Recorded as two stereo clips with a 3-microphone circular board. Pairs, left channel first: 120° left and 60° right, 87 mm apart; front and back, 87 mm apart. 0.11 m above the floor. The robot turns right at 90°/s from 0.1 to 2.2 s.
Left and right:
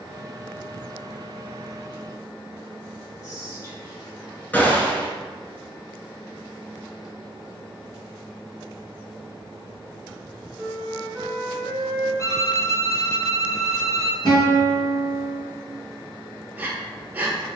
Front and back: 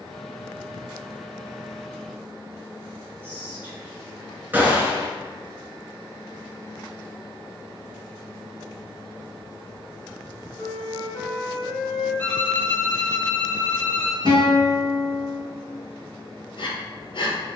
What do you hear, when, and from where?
3.2 s whispering: 125° left, 1.6 m
4.5 s a gunshot: 150° left, 0.8 m
10.6 s a flute: 45° left, 1.5 m
12.2 s a violin: 65° left, 0.6 m
14.2 s a guitar: 150° left, 1.9 m
16.6 s breathing: 10° left, 0.7 m